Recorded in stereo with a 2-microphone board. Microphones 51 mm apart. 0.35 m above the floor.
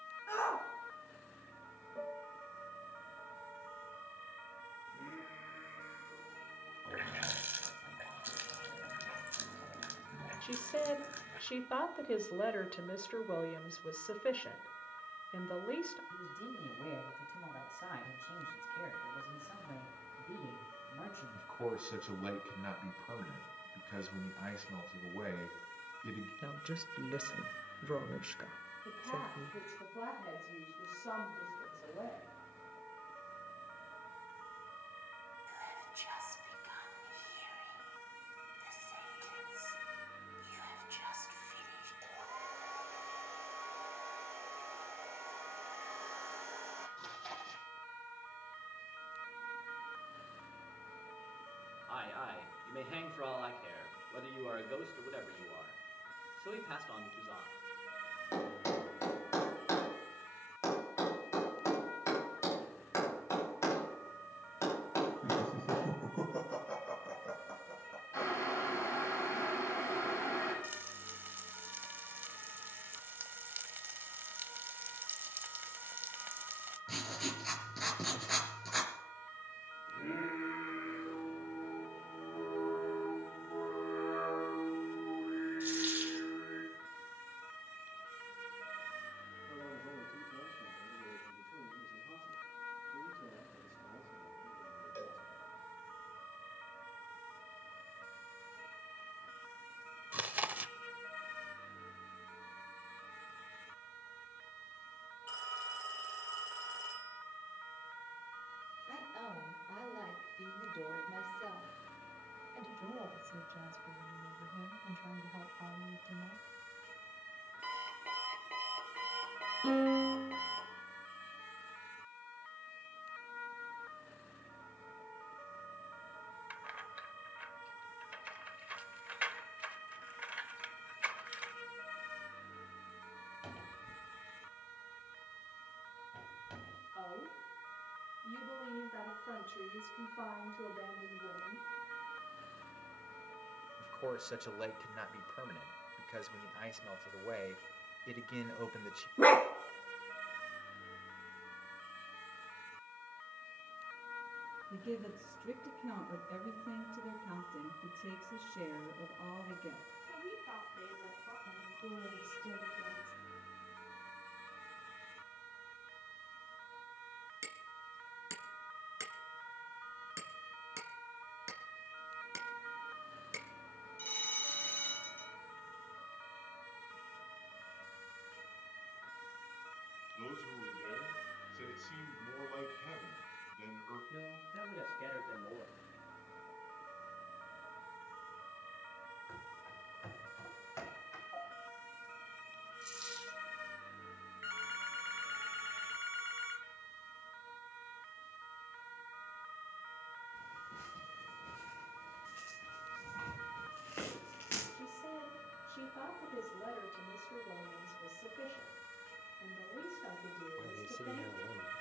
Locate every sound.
0.3 s a shout: 60° left (ahead or behind), 3.5 m
1.9 s a piano: 5° left (ahead or behind), 3 m
4.9 s singing: 55° left (ahead or behind), 4 m
6.8 s a running tap: 45° right (ahead or behind), 1.5 m
10.4 s a woman speaking: 25° left (ahead or behind), 1.1 m
16.1 s a man speaking: 55° left (ahead or behind), 2.5 m
21.3 s a man speaking: 25° right (ahead or behind), 2.5 m
26.4 s a woman speaking: 25° right (ahead or behind), 0.9 m
28.9 s a woman speaking: 65° left (ahead or behind), 9 m
35.5 s whispering: 55° right (ahead or behind), 2.5 m
42.0 s a hair dryer: 60° right (ahead or behind), 5 m
47.0 s chewing: 20° left (ahead or behind), 7 m
51.9 s a man speaking: 15° right (ahead or behind), 4.5 m
58.3 s a thud: 65° left (ahead or behind), 8 m
65.2 s laughter: 25° left (ahead or behind), 5.5 m
68.1 s boiling: 75° left (ahead or behind), 9.5 m
70.6 s frying: 45° right (ahead or behind), 0.9 m
76.9 s writing: 5° left (ahead or behind), 4.5 m
79.9 s singing: 70° left (ahead or behind), 9 m
85.6 s a dropped coin: 40° right (ahead or behind), 5 m
89.5 s a man speaking: 50° left (ahead or behind), 9 m
95.0 s a cowbell: 55° left (ahead or behind), 3 m
100.1 s chewing: 35° right (ahead or behind), 0.6 m
105.3 s a phone ringing: 40° left (ahead or behind), 7 m
108.9 s a woman speaking: 5° right (ahead or behind), 6 m
112.8 s a woman speaking: 65° right (ahead or behind), 2.0 m
117.6 s an alarm clock: 35° right (ahead or behind), 4 m
119.6 s a piano: 20° left (ahead or behind), 7 m
126.5 s keys jangling: 30° right (ahead or behind), 0.6 m
133.4 s a cupboard door: 15° right (ahead or behind), 2.5 m
136.9 s a woman speaking: 45° left (ahead or behind), 4.5 m
143.8 s a man speaking: 15° right (ahead or behind), 1.0 m
149.2 s a dog barking: 35° left (ahead or behind), 1.6 m
154.7 s a woman speaking: 40° right (ahead or behind), 3 m
160.1 s a woman speaking: 45° right (ahead or behind), 3.5 m
161.4 s a woman speaking: 30° left (ahead or behind), 8 m
167.4 s hammering: 80° right, 2 m
174.0 s a bell: 45° left (ahead or behind), 2.5 m
180.2 s a man speaking: 5° right (ahead or behind), 3.5 m
184.1 s a man speaking: 35° right (ahead or behind), 4.5 m
189.3 s running footsteps: 55° left (ahead or behind), 4.5 m; by 191.2 s 75° left (ahead or behind), 5 m
191.3 s a piano: 45° left (ahead or behind), 3.5 m
192.8 s a dropped coin: 20° right (ahead or behind), 5 m
194.4 s a phone ringing: 70° right (ahead or behind), 1.5 m
200.3 s tearing paper: 45° left (ahead or behind), 10 m
204.7 s a woman speaking: 55° left (ahead or behind), 7.5 m
210.6 s a man speaking: 15° left (ahead or behind), 0.9 m